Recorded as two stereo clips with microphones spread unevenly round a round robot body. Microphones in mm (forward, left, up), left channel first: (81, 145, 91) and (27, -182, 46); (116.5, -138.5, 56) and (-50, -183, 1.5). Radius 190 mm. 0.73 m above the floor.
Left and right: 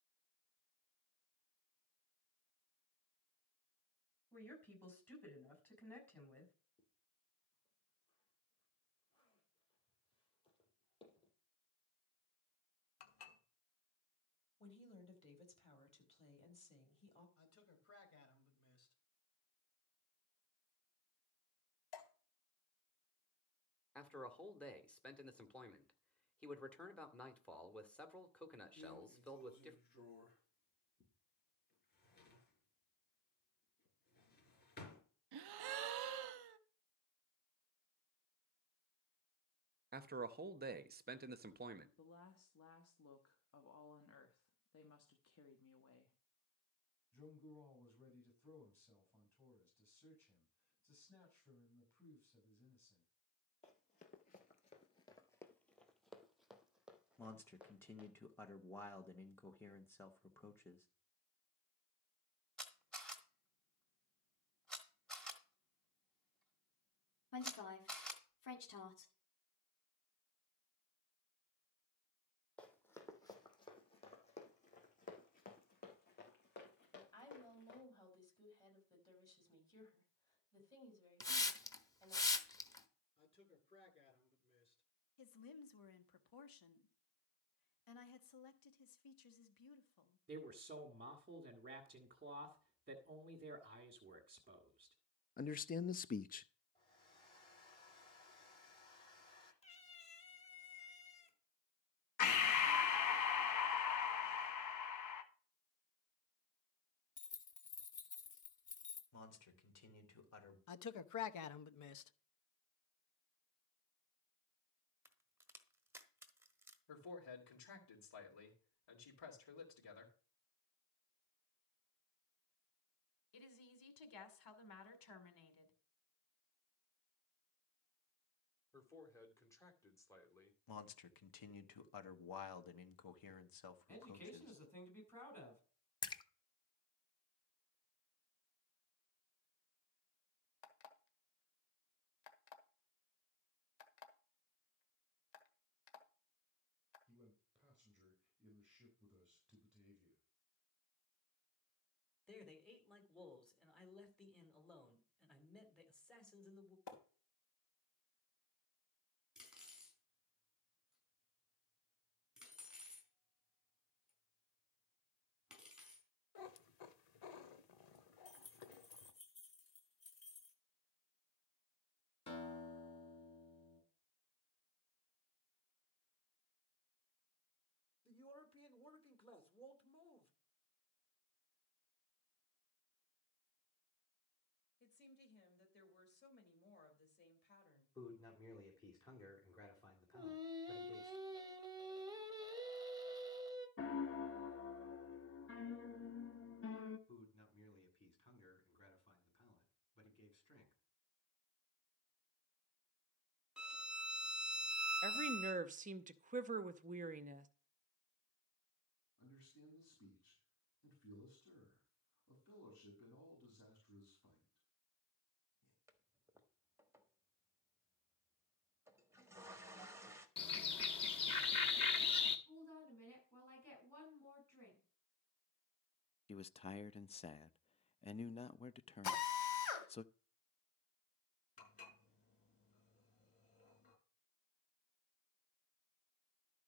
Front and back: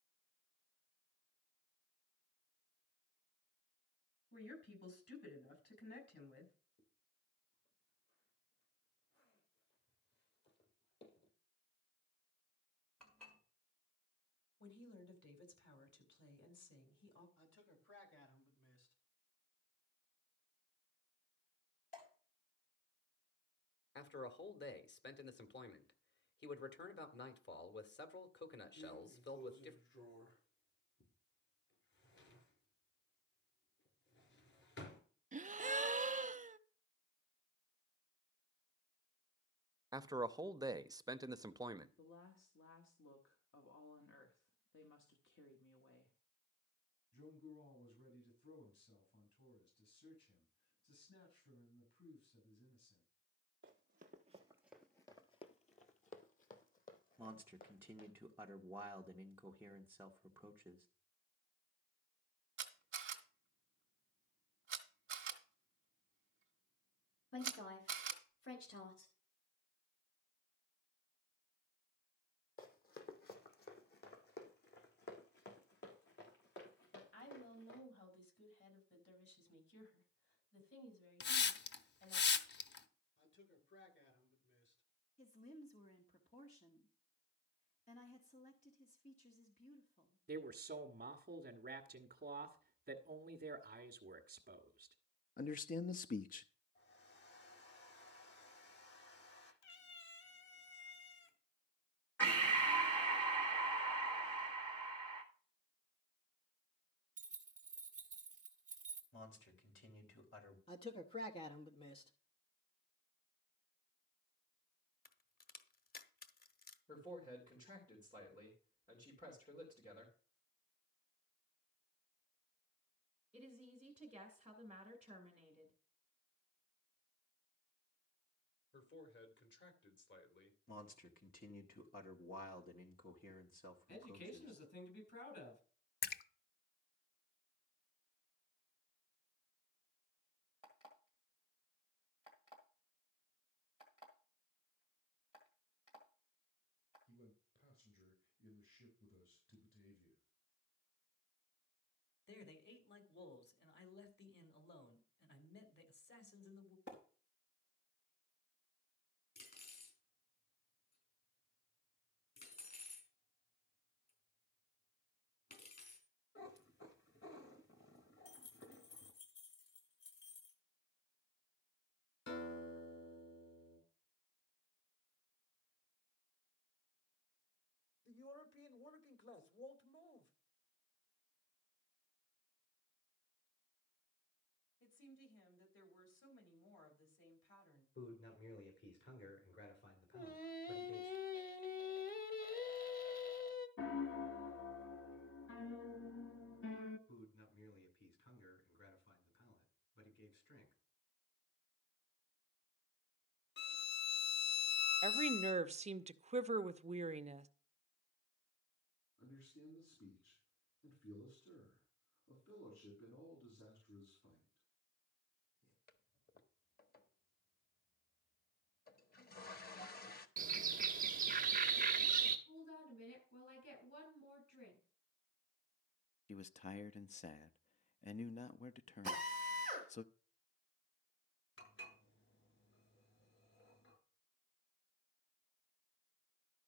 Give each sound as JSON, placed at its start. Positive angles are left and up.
{"t": 4.3, "sound": "a woman speaking", "azimuth_deg": -5, "distance_m": 6.0}
{"t": 6.8, "sound": "a zipper", "azimuth_deg": 5, "distance_m": 5.0}
{"t": 13.0, "sound": "dishes clattering", "azimuth_deg": 105, "distance_m": 1.6}
{"t": 14.6, "sound": "a woman speaking", "azimuth_deg": 10, "distance_m": 4.5}
{"t": 17.4, "sound": "a man speaking", "azimuth_deg": 30, "distance_m": 3.5}
{"t": 21.9, "sound": "dripping", "azimuth_deg": 85, "distance_m": 3.5}
{"t": 23.9, "sound": "a man speaking", "azimuth_deg": -10, "distance_m": 1.9}
{"t": 28.8, "sound": "a drawer", "azimuth_deg": 20, "distance_m": 4.5}
{"t": 35.3, "sound": "a gasp", "azimuth_deg": -115, "distance_m": 0.7}
{"t": 39.9, "sound": "a man speaking", "azimuth_deg": -135, "distance_m": 0.8}
{"t": 42.0, "sound": "a woman speaking", "azimuth_deg": 35, "distance_m": 1.5}
{"t": 47.1, "sound": "a man speaking", "azimuth_deg": -5, "distance_m": 6.0}
{"t": 53.6, "sound": "running footsteps", "azimuth_deg": 145, "distance_m": 1.2}
{"t": 57.2, "sound": "a man speaking", "azimuth_deg": 170, "distance_m": 1.0}
{"t": 62.6, "sound": "a camera shutter", "azimuth_deg": 165, "distance_m": 1.1}
{"t": 67.3, "sound": "a woman speaking", "azimuth_deg": 50, "distance_m": 2.5}
{"t": 72.6, "sound": "running footsteps", "azimuth_deg": -5, "distance_m": 2.0}
{"t": 76.9, "sound": "a woman speaking", "azimuth_deg": 0, "distance_m": 6.5}
{"t": 81.2, "sound": "a hiss", "azimuth_deg": 0, "distance_m": 1.3}
{"t": 83.2, "sound": "a man speaking", "azimuth_deg": 10, "distance_m": 9.5}
{"t": 85.2, "sound": "a woman speaking", "azimuth_deg": 85, "distance_m": 1.7}
{"t": 90.3, "sound": "a man speaking", "azimuth_deg": -160, "distance_m": 1.3}
{"t": 95.4, "sound": "a man speaking", "azimuth_deg": 25, "distance_m": 0.5}
{"t": 96.8, "sound": "a hair dryer", "azimuth_deg": 5, "distance_m": 10.0}
{"t": 99.6, "sound": "a cat meowing", "azimuth_deg": 10, "distance_m": 2.0}
{"t": 102.2, "sound": "breathing", "azimuth_deg": 110, "distance_m": 1.5}
{"t": 107.2, "sound": "keys jangling", "azimuth_deg": 150, "distance_m": 1.1}
{"t": 109.1, "sound": "a man speaking", "azimuth_deg": 35, "distance_m": 3.5}
{"t": 110.7, "sound": "a man speaking", "azimuth_deg": 90, "distance_m": 0.9}
{"t": 115.0, "sound": "a crack", "azimuth_deg": -15, "distance_m": 1.4}
{"t": 116.9, "sound": "a man speaking", "azimuth_deg": 85, "distance_m": 3.5}
{"t": 123.3, "sound": "a woman speaking", "azimuth_deg": 115, "distance_m": 2.5}
{"t": 128.7, "sound": "a man speaking", "azimuth_deg": -5, "distance_m": 2.5}
{"t": 130.7, "sound": "a man speaking", "azimuth_deg": 75, "distance_m": 1.4}
{"t": 133.9, "sound": "a man speaking", "azimuth_deg": -5, "distance_m": 6.0}
{"t": 136.0, "sound": "a splash", "azimuth_deg": 5, "distance_m": 0.6}
{"t": 140.6, "sound": "an alarm clock", "azimuth_deg": 90, "distance_m": 1.5}
{"t": 147.1, "sound": "a man speaking", "azimuth_deg": -15, "distance_m": 4.5}
{"t": 152.3, "sound": "a man speaking", "azimuth_deg": -10, "distance_m": 3.0}
{"t": 156.9, "sound": "a splash", "azimuth_deg": 65, "distance_m": 3.5}
{"t": 159.3, "sound": "cutlery clinking", "azimuth_deg": -10, "distance_m": 4.5}
{"t": 166.3, "sound": "a cat meowing", "azimuth_deg": 60, "distance_m": 1.1}
{"t": 168.2, "sound": "keys jangling", "azimuth_deg": 10, "distance_m": 7.5}
{"t": 172.3, "sound": "a guitar", "azimuth_deg": 10, "distance_m": 6.5}
{"t": 178.1, "sound": "a man speaking", "azimuth_deg": 5, "distance_m": 3.0}
{"t": 184.8, "sound": "a woman speaking", "azimuth_deg": 20, "distance_m": 4.0}
{"t": 187.9, "sound": "a man speaking", "azimuth_deg": 0, "distance_m": 2.5}
{"t": 190.1, "sound": "singing", "azimuth_deg": -20, "distance_m": 1.5}
{"t": 193.8, "sound": "a piano", "azimuth_deg": 25, "distance_m": 1.1}
{"t": 197.1, "sound": "a man speaking", "azimuth_deg": 10, "distance_m": 6.5}
{"t": 203.6, "sound": "a violin", "azimuth_deg": -15, "distance_m": 0.7}
{"t": 205.0, "sound": "a woman speaking", "azimuth_deg": -155, "distance_m": 0.7}
{"t": 209.2, "sound": "a man speaking", "azimuth_deg": 30, "distance_m": 5.0}
{"t": 215.9, "sound": "a toilet flushing", "azimuth_deg": -20, "distance_m": 1.5}
{"t": 220.4, "sound": "a bird", "azimuth_deg": 155, "distance_m": 1.0}
{"t": 222.5, "sound": "a woman speaking", "azimuth_deg": 0, "distance_m": 6.5}
{"t": 226.3, "sound": "a man speaking", "azimuth_deg": 15, "distance_m": 0.5}
{"t": 229.0, "sound": "a drill", "azimuth_deg": 105, "distance_m": 2.0}
{"t": 231.6, "sound": "dishes clattering", "azimuth_deg": 15, "distance_m": 6.5}